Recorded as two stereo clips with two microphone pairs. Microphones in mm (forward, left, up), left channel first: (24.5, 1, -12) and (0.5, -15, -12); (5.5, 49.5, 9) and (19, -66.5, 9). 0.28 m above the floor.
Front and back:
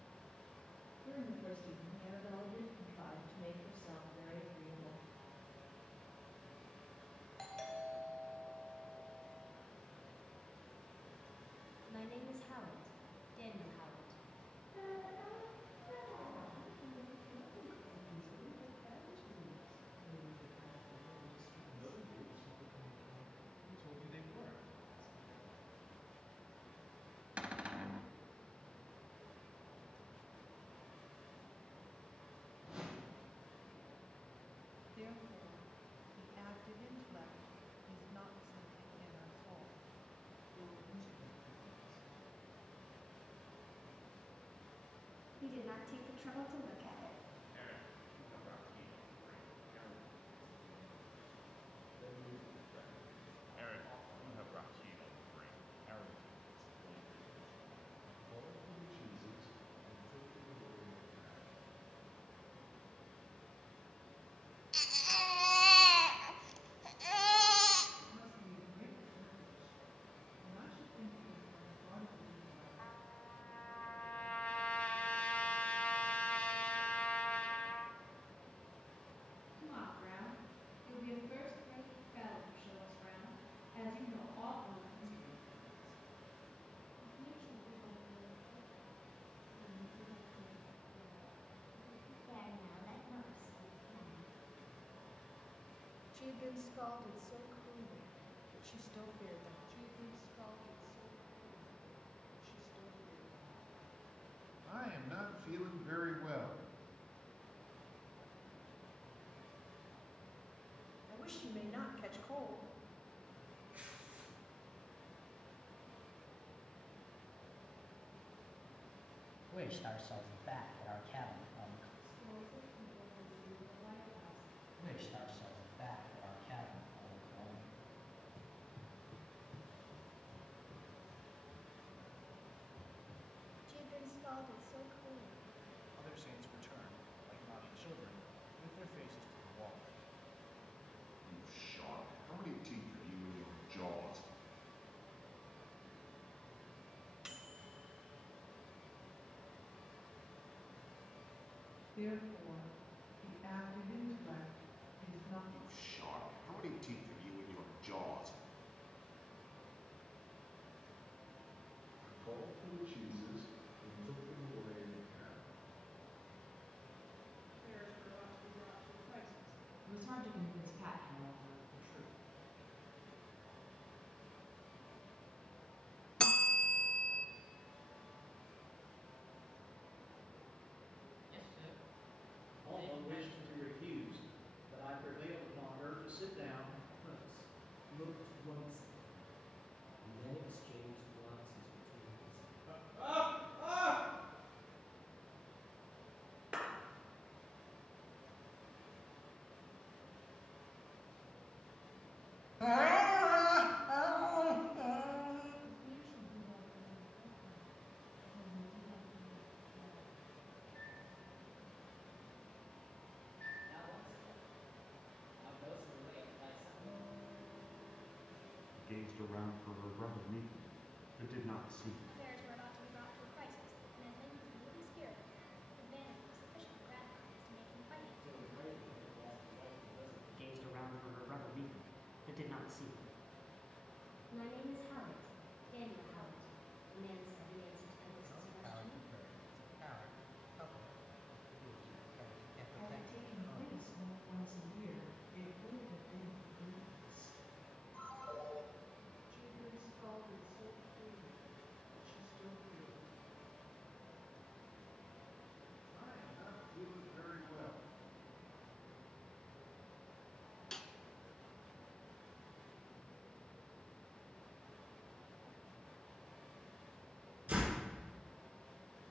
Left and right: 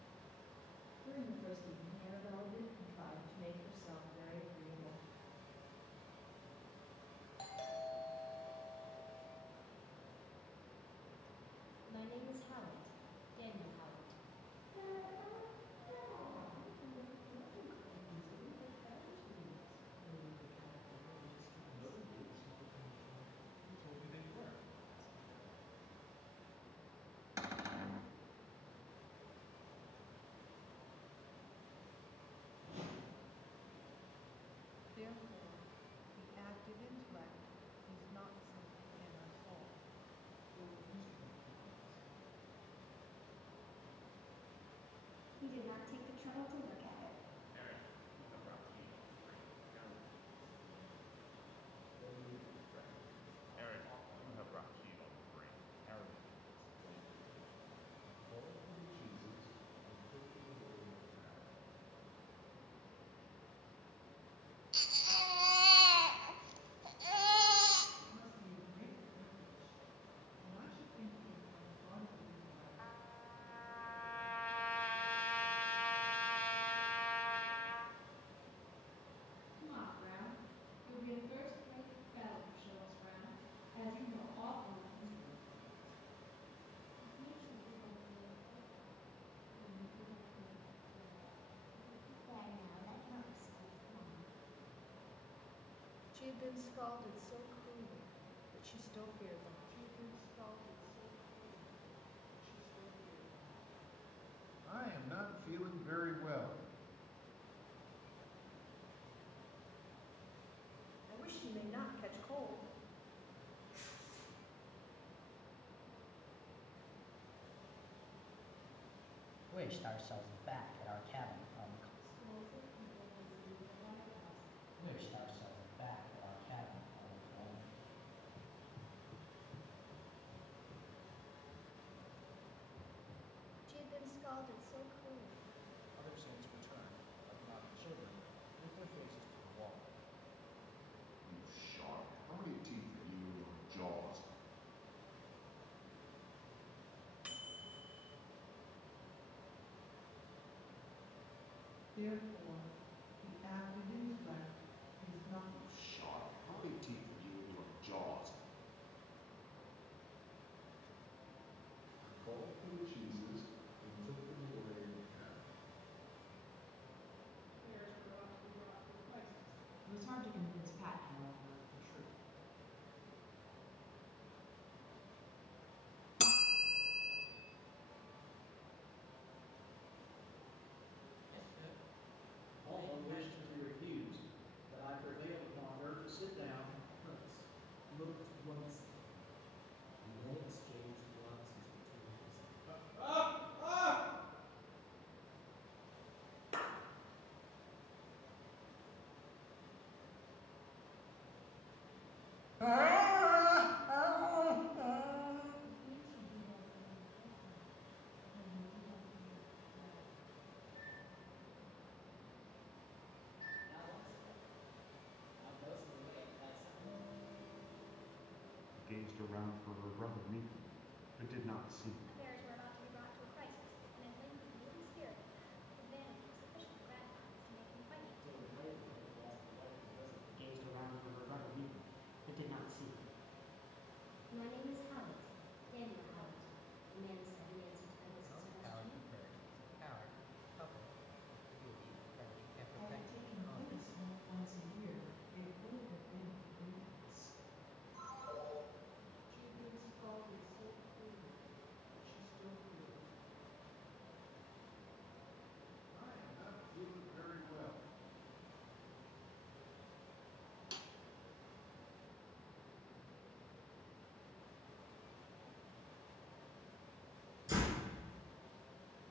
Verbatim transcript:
During the first evening, Annabella did contrive to make herself very agreeable. My name is Howard, Daniel Howard. Who told you they were? Therefore, the active intellect is not something in our soul. You did not take the trouble to look at it. Aaron, you have brought me Aaron, you have brought cheese on the brain. Aaron. All the cheeses and fifty away in the bag. It must be a great privilege. And I should think it is an abundant life. Come on, Brown. You'll be a first-rate fellow for Charles Brown, as you know awful enough history. She had been scalded so cruelly that she still feared them. She had been scalded so cruelly that she still feared them. I am not feeling very well. I wish you may not catch cold. Wished ourselves back at our cabin on the coast. Wished ourselves back at our cabin on the coast. She had been scalded so cruelly. Other saints returned, like naughty children, with their faces to the wall. You sharp. How many teeth have you in your jaws? Therefore, the active intellect is not sharp. How many teeth have you in your jaws? I called for the cheeses and took them away in the cab. Prayers were about to be brought to a crisis. It was hard to convince Pat, however, of the truth. Alma wished to be refused, but I prevailed upon her to sit down. Hooks looked once at him. We then exchanged glances between us. Ah! Ah! Ah! Gazed around for her brother Nathan, but did not see him. Affairs were about to be brought to a crisis, and at length the moving spirit of vanity was sufficiently gratified as to make him fighting. Feeling greatly like the last wife and husband. Gazed around for her brother Nathan, but did not see him. My name is Howard, Daniel Howard. The man said in answer to Ellis's question. Howard, couple, beauty, and had taken place once a year, it would have been brilliance. She had been scalded so cruelly that she still feels it. I am not feeling very well.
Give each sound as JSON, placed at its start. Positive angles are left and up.
{"t": 1.1, "sound": "a woman speaking", "azimuth_deg": 10, "distance_m": 5.5}
{"t": 7.4, "sound": "a doorbell", "azimuth_deg": 100, "distance_m": 2.5}
{"t": 11.9, "sound": "a woman speaking", "azimuth_deg": 75, "distance_m": 1.7}
{"t": 14.7, "sound": "a squeak", "azimuth_deg": 60, "distance_m": 3.0}
{"t": 16.5, "sound": "a woman speaking", "azimuth_deg": 45, "distance_m": 1.8}
{"t": 21.7, "sound": "a man speaking", "azimuth_deg": -130, "distance_m": 4.0}
{"t": 23.6, "sound": "a man speaking", "azimuth_deg": 40, "distance_m": 1.9}
{"t": 27.4, "sound": "a cupboard door", "azimuth_deg": -140, "distance_m": 0.7}
{"t": 32.6, "sound": "a whoosh", "azimuth_deg": -90, "distance_m": 2.5}
{"t": 35.0, "sound": "a woman speaking", "azimuth_deg": -160, "distance_m": 1.0}
{"t": 40.5, "sound": "a woman speaking", "azimuth_deg": 100, "distance_m": 2.0}
{"t": 45.4, "sound": "a woman speaking", "azimuth_deg": -75, "distance_m": 3.0}
{"t": 47.5, "sound": "a man speaking", "azimuth_deg": 30, "distance_m": 3.5}
{"t": 53.6, "sound": "a man speaking", "azimuth_deg": 115, "distance_m": 0.9}
{"t": 58.0, "sound": "a man speaking", "azimuth_deg": 160, "distance_m": 1.5}
{"t": 64.7, "sound": "a baby crying", "azimuth_deg": -40, "distance_m": 0.5}
{"t": 68.0, "sound": "a woman speaking", "azimuth_deg": -165, "distance_m": 3.0}
{"t": 72.8, "sound": "a trumpet", "azimuth_deg": 20, "distance_m": 0.7}
{"t": 79.6, "sound": "a woman speaking", "azimuth_deg": 60, "distance_m": 4.0}
{"t": 84.6, "sound": "a woman speaking", "azimuth_deg": -50, "distance_m": 3.0}
{"t": 87.0, "sound": "a woman speaking", "azimuth_deg": 70, "distance_m": 2.5}
{"t": 92.2, "sound": "a woman speaking", "azimuth_deg": 35, "distance_m": 2.5}
{"t": 96.1, "sound": "a woman speaking", "azimuth_deg": 20, "distance_m": 1.0}
{"t": 99.7, "sound": "a woman speaking", "azimuth_deg": -30, "distance_m": 1.5}
{"t": 104.7, "sound": "a man speaking", "azimuth_deg": -145, "distance_m": 1.2}
{"t": 111.1, "sound": "a woman speaking", "azimuth_deg": 75, "distance_m": 1.5}
{"t": 113.7, "sound": "tearing paper", "azimuth_deg": -140, "distance_m": 5.5}
{"t": 119.5, "sound": "a man speaking", "azimuth_deg": 20, "distance_m": 1.4}
{"t": 122.0, "sound": "a woman speaking", "azimuth_deg": -130, "distance_m": 5.5}
{"t": 124.8, "sound": "a man speaking", "azimuth_deg": 100, "distance_m": 2.5}
{"t": 128.4, "sound": "running footsteps", "azimuth_deg": 170, "distance_m": 0.6}
{"t": 133.7, "sound": "a woman speaking", "azimuth_deg": -170, "distance_m": 0.9}
{"t": 136.0, "sound": "a man speaking", "azimuth_deg": -70, "distance_m": 1.2}
{"t": 141.3, "sound": "a man speaking", "azimuth_deg": -35, "distance_m": 3.0}
{"t": 147.2, "sound": "a microwave", "azimuth_deg": -130, "distance_m": 0.7}
{"t": 152.0, "sound": "a woman speaking", "azimuth_deg": 35, "distance_m": 4.5}
{"t": 155.5, "sound": "a man speaking", "azimuth_deg": 100, "distance_m": 1.8}
{"t": 162.0, "sound": "a man speaking", "azimuth_deg": -130, "distance_m": 5.5}
{"t": 167.5, "sound": "a woman speaking", "azimuth_deg": -70, "distance_m": 3.0}
{"t": 169.9, "sound": "a woman speaking", "azimuth_deg": -160, "distance_m": 2.5}
{"t": 176.2, "sound": "a bell", "azimuth_deg": 85, "distance_m": 0.7}
{"t": 181.3, "sound": "a man speaking", "azimuth_deg": -145, "distance_m": 1.4}
{"t": 182.6, "sound": "a man speaking", "azimuth_deg": -120, "distance_m": 5.5}
{"t": 187.0, "sound": "a man speaking", "azimuth_deg": 30, "distance_m": 3.0}
{"t": 192.7, "sound": "a scream", "azimuth_deg": -135, "distance_m": 3.5}
{"t": 196.5, "sound": "a clap", "azimuth_deg": -100, "distance_m": 3.5}
{"t": 202.6, "sound": "crying", "azimuth_deg": -20, "distance_m": 1.3}
{"t": 205.7, "sound": "a woman speaking", "azimuth_deg": 110, "distance_m": 1.6}
{"t": 210.7, "sound": "a microwave", "azimuth_deg": 50, "distance_m": 4.0}
{"t": 213.7, "sound": "a man speaking", "azimuth_deg": -125, "distance_m": 5.0}
{"t": 216.8, "sound": "a guitar", "azimuth_deg": 125, "distance_m": 1.8}
{"t": 218.8, "sound": "a man speaking", "azimuth_deg": -5, "distance_m": 2.0}
{"t": 222.1, "sound": "a woman speaking", "azimuth_deg": -140, "distance_m": 1.5}
{"t": 228.2, "sound": "a man speaking", "azimuth_deg": -140, "distance_m": 3.5}
{"t": 230.3, "sound": "a man speaking", "azimuth_deg": -60, "distance_m": 2.5}
{"t": 234.3, "sound": "a woman speaking", "azimuth_deg": 30, "distance_m": 5.0}
{"t": 238.2, "sound": "a man speaking", "azimuth_deg": 165, "distance_m": 1.2}
{"t": 242.8, "sound": "a woman speaking", "azimuth_deg": 30, "distance_m": 3.0}
{"t": 247.9, "sound": "a ringtone", "azimuth_deg": 65, "distance_m": 3.0}
{"t": 249.3, "sound": "a woman speaking", "azimuth_deg": -110, "distance_m": 3.0}
{"t": 255.9, "sound": "a man speaking", "azimuth_deg": 30, "distance_m": 4.5}
{"t": 260.7, "sound": "a snare drum", "azimuth_deg": -35, "distance_m": 0.7}
{"t": 267.5, "sound": "a door slam", "azimuth_deg": -145, "distance_m": 4.0}